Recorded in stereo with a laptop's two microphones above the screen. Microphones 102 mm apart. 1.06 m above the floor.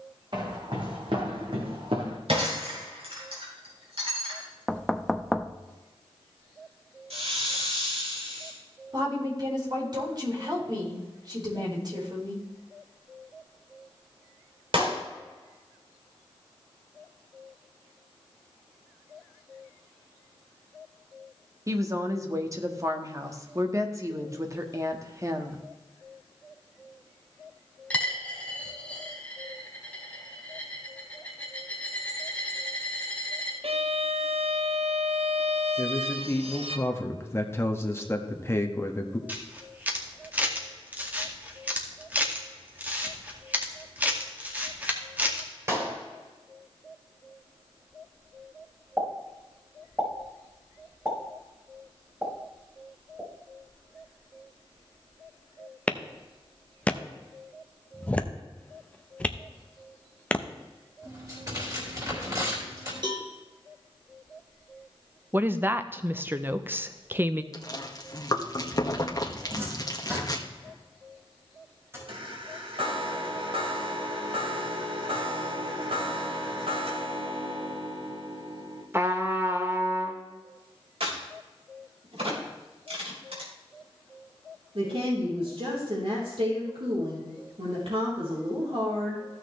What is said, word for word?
Bobby McGinnis, why don't you help me? She demanded tearfully. He was on his way to the farmhouse where Betsy lived with her Aunt Hem. There is indeed no proverb that tells us that the pig or the goose What is that, Mister Noakes? Came in. The candy was just in that state of cooling when the top is a little hard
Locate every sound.
0.3 s footsteps: 50° right (ahead or behind), 2.5 m; by 2.2 s 65° right (ahead or behind), 2.5 m
2.3 s breaking glass: 75° right (ahead or behind), 5.5 m
4.7 s knocking: centre (ahead or behind), 0.6 m
7.1 s a hiss: 75° right (ahead or behind), 4 m
8.9 s a woman speaking: 45° right (ahead or behind), 4.5 m
14.7 s a clap: 55° right (ahead or behind), 3 m
21.7 s a woman speaking: 30° right (ahead or behind), 1.6 m
27.9 s a dropped coin: 10° left (ahead or behind), 3.5 m
33.6 s a violin: 70° right (ahead or behind), 0.8 m
35.8 s a man speaking: 25° left (ahead or behind), 1.5 m
39.3 s a camera shutter: 15° right (ahead or behind), 2 m
45.7 s a clap: 25° right (ahead or behind), 3.5 m
49.0 s a pop: 15° right (ahead or behind), 4.5 m
55.9 s a clap: 10° left (ahead or behind), 0.8 m
61.0 s tearing paper: 35° right (ahead or behind), 3 m
63.0 s a cowbell: 45° right (ahead or behind), 1.6 m
65.3 s a woman speaking: 20° right (ahead or behind), 0.5 m
67.5 s chewing: 35° left (ahead or behind), 1.5 m
69.4 s a cupboard door: 25° right (ahead or behind), 4.5 m
72.1 s a chime: 60° right (ahead or behind), 2 m
78.9 s a trumpet: 25° right (ahead or behind), 1.4 m
81.0 s a crack: 75° right (ahead or behind), 4 m
84.8 s a woman speaking: 60° right (ahead or behind), 3.5 m